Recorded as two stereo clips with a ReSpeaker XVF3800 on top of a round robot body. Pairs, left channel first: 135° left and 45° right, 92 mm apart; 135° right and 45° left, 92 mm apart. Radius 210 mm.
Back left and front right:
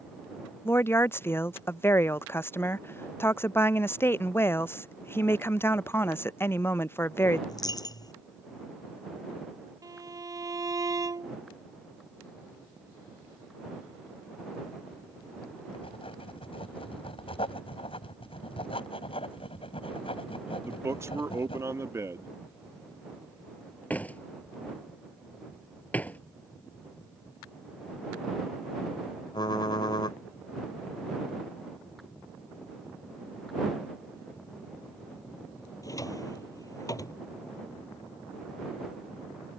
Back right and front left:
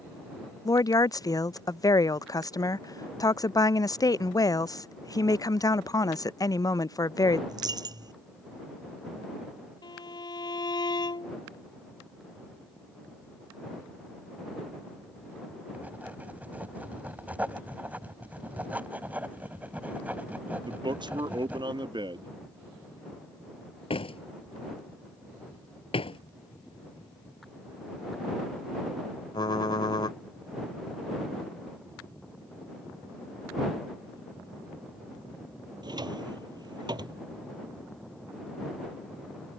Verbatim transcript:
Lord Yarsfield, a very old customer, talks of buying an estate in Wales. He may come down upon us at any moment for a very... The books were open on the bed.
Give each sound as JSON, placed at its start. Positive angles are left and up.
{"t": 0.7, "sound": "a woman speaking", "azimuth_deg": -170}
{"t": 7.5, "sound": "a dropped coin", "azimuth_deg": 90}
{"t": 9.8, "sound": "a violin", "azimuth_deg": -95}
{"t": 15.7, "sound": "writing", "azimuth_deg": 120}
{"t": 20.6, "sound": "a man speaking", "azimuth_deg": 15}
{"t": 23.9, "sound": "a door slam", "azimuth_deg": -150}
{"t": 29.3, "sound": "typing on a keyboard", "azimuth_deg": 180}
{"t": 35.8, "sound": "a drawer", "azimuth_deg": 85}